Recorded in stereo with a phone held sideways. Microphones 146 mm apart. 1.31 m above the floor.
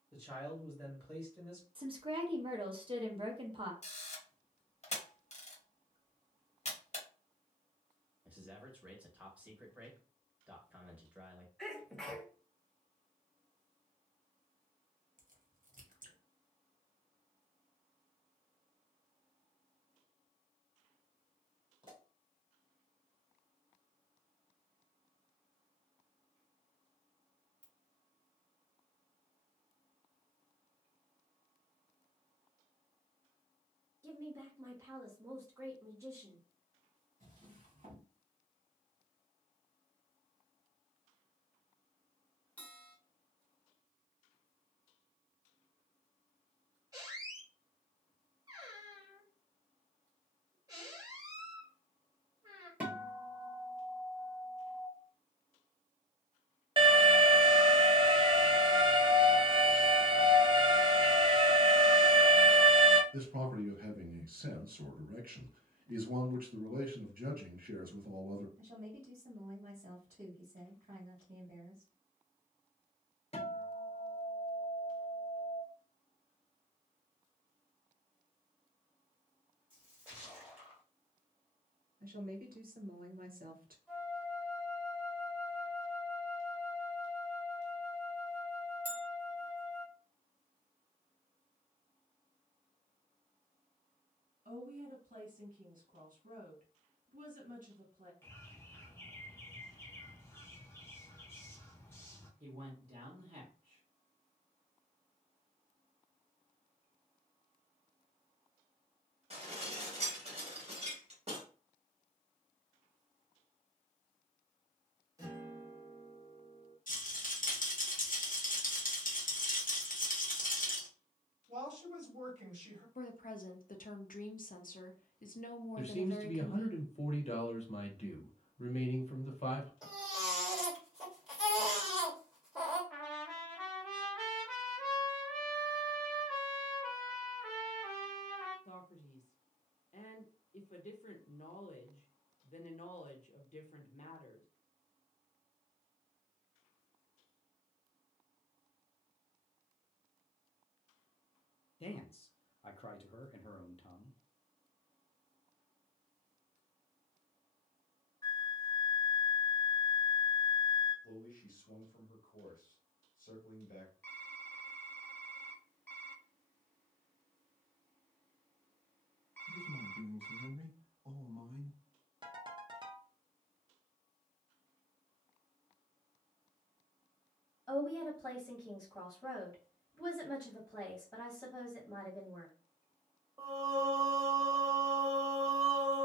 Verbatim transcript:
The child was then placed in his... Some scraggy myrtles stood in broken pots. Missus Everts rates a top secret break. Doc commented dryly. Give me back my palace, most great magician. This property of having a sense or direction is one which the relation of judging shares with all other. I shall maybe do some mowing myself too, he said, trying not to be embarrassed. I shall maybe do some mowing myself too. Oh, we had a place in King's Cross Road. It wasn't much of a place. He went down the hatch. While she was working, she heard... For the present, the term dream censor is no more there than a very... There seems to be one hundred forty dollars my due, remaining from the five... Socrates. And if a different knowledge, then a knowledge of different matters. Dance, I cried to her in her own tongue. Slowly she swung from her course, circling back. What is my doing, Sir Henry? All mine. Oh, we had a place in King's Cross Road. It wasn't much of a place, but I suppose it might have been worth. Oh!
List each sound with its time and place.
0.1 s a man speaking: centre (ahead or behind), 1.3 m
1.8 s a woman speaking: 35° right (ahead or behind), 0.7 m
3.8 s a camera shutter: 50° left (ahead or behind), 0.9 m
8.2 s a man speaking: 10° right (ahead or behind), 1.0 m
11.6 s a sneeze: 5° left (ahead or behind), 0.9 m
15.2 s a crack: 65° right (ahead or behind), 0.7 m
21.8 s a pop: 35° right (ahead or behind), 1.6 m
27.6 s a ringtone: 10° left (ahead or behind), 0.9 m
34.0 s a woman speaking: 20° right (ahead or behind), 0.7 m
37.2 s a drawer: 55° right (ahead or behind), 1.5 m
42.6 s a bell: 10° left (ahead or behind), 1.1 m
46.9 s a squeak: 25° right (ahead or behind), 0.9 m
52.8 s a guitar: 10° right (ahead or behind), 0.7 m
56.8 s an alarm: 35° right (ahead or behind), 0.5 m
63.1 s a man speaking: 80° right, 0.9 m
68.6 s a woman speaking: 55° right (ahead or behind), 1.3 m
73.3 s a guitar: 40° left (ahead or behind), 1.0 m
79.7 s a splash: 10° right (ahead or behind), 1.3 m
82.0 s a woman speaking: 80° right, 0.7 m
83.9 s a flute: 5° left (ahead or behind), 1.6 m
88.8 s a bell: 10° right (ahead or behind), 0.5 m
94.5 s a woman speaking: 65° right (ahead or behind), 1.5 m
98.2 s a bird: 15° left (ahead or behind), 0.7 m
102.4 s a man speaking: 55° right (ahead or behind), 1.0 m
109.3 s dishes clattering: 45° right (ahead or behind), 1.3 m
115.2 s a guitar: 20° right (ahead or behind), 1.1 m
116.9 s a rattle: 65° left (ahead or behind), 0.8 m
121.5 s a woman speaking: 55° right (ahead or behind), 1.4 m
123.0 s a woman speaking: 70° left (ahead or behind), 0.6 m
125.8 s a man speaking: 50° left (ahead or behind), 0.7 m
129.8 s a baby crying: 5° right (ahead or behind), 1.4 m
132.9 s a trumpet: centre (ahead or behind), 1.2 m
138.7 s a man speaking: 55° left (ahead or behind), 0.6 m
151.8 s a man speaking: 40° left (ahead or behind), 0.5 m
158.2 s a flute: 25° left (ahead or behind), 0.6 m
161.0 s a man speaking: 70° left (ahead or behind), 1.1 m
164.0 s typing on a keyboard: 10° left (ahead or behind), 0.5 m
169.5 s a man speaking: 40° right (ahead or behind), 0.8 m
172.2 s a ringtone: 30° right (ahead or behind), 0.5 m
177.7 s a woman speaking: 10° left (ahead or behind), 1.1 m
183.4 s singing: 20° right (ahead or behind), 0.8 m